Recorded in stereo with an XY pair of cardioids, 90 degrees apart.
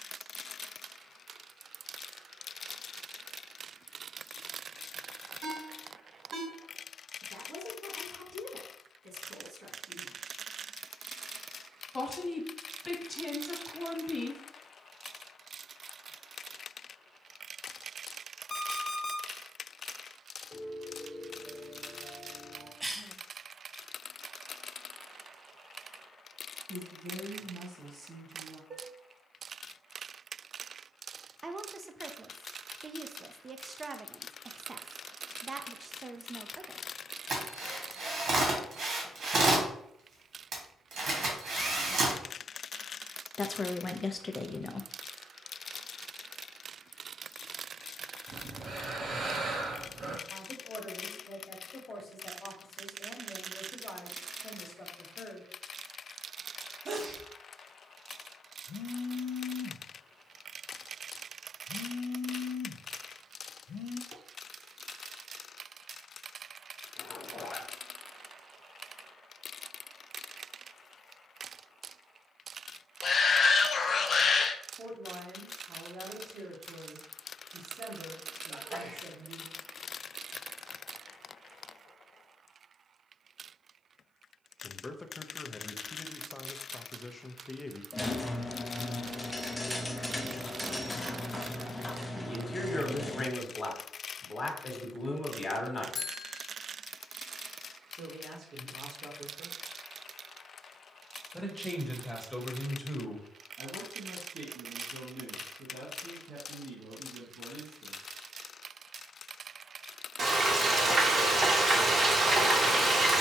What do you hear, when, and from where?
5.4 s a ringtone: 60° right, 1.3 m
7.2 s a woman speaking: 70° right, 1.8 m
11.9 s a woman speaking: 25° left, 1.5 m
18.5 s an alarm clock: 35° left, 1.3 m
20.5 s a piano: 20° left, 1.3 m
22.8 s a cough: 15° right, 0.8 m
26.7 s a woman speaking: 50° right, 1.4 m
28.7 s dishes clattering: 45° right, 0.7 m
31.4 s a woman speaking: 35° right, 0.5 m
37.3 s a drill: 65° right, 1.6 m
43.4 s a woman speaking: 30° left, 0.6 m
48.3 s breathing: 55° right, 0.8 m
50.3 s a woman speaking: 40° left, 1.2 m
56.9 s a sneeze: 50° right, 0.9 m
58.7 s a phone buzzing: 65° left, 0.6 m
64.1 s tapping: 70° left, 0.9 m
67.0 s a zipper: 45° left, 0.8 m
73.0 s a shout: 50° left, 0.6 m
74.8 s a woman speaking: 55° right, 1.0 m
78.5 s a sneeze: 55° right, 1.1 m
84.6 s a man speaking: 25° left, 0.6 m
87.9 s a squeak: 15° left, 0.6 m
92.2 s a man speaking: 35° left, 1.3 m
96.0 s a buzzer: 65° left, 0.6 m
97.9 s a man speaking: 70° right, 1.3 m
101.3 s a man speaking: 5° left, 1.1 m
103.6 s a man speaking: 65° right, 1.7 m
110.2 s frying: 50° right, 1.0 m